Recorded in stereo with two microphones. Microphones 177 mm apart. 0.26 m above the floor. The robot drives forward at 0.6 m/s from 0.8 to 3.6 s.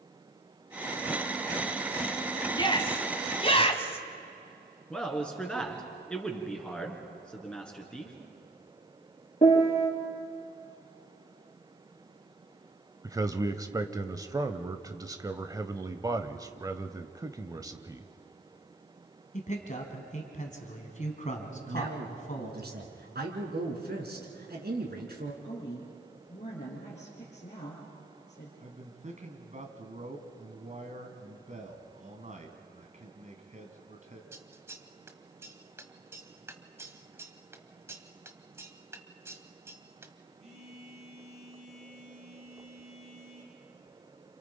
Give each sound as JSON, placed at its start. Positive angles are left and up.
{"t": 2.5, "sound": "a shout", "side_deg": 25, "distance_m": 2.5}
{"t": 4.9, "sound": "a man speaking", "side_deg": 5, "distance_m": 3.0}
{"t": 9.4, "sound": "a piano", "side_deg": 35, "distance_m": 4.5}
{"t": 13.0, "sound": "a man speaking", "side_deg": -20, "distance_m": 0.9}
{"t": 19.3, "sound": "a man speaking", "side_deg": 40, "distance_m": 2.5}
{"t": 21.7, "sound": "a man speaking", "side_deg": -60, "distance_m": 3.5}
{"t": 25.4, "sound": "a woman speaking", "side_deg": 35, "distance_m": 4.5}
{"t": 28.6, "sound": "a man speaking", "side_deg": -40, "distance_m": 2.5}
{"t": 34.3, "sound": "scissors", "side_deg": -15, "distance_m": 1.3}
{"t": 40.4, "sound": "a phone buzzing", "side_deg": -60, "distance_m": 7.5}